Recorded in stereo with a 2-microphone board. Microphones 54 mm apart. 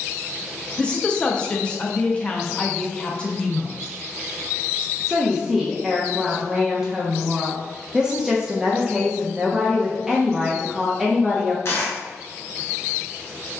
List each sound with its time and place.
0.8 s a woman speaking: 20° left (ahead or behind), 0.5 m
5.1 s a woman speaking: 5° right (ahead or behind), 0.7 m
11.7 s a dropped coin: 55° left (ahead or behind), 1.1 m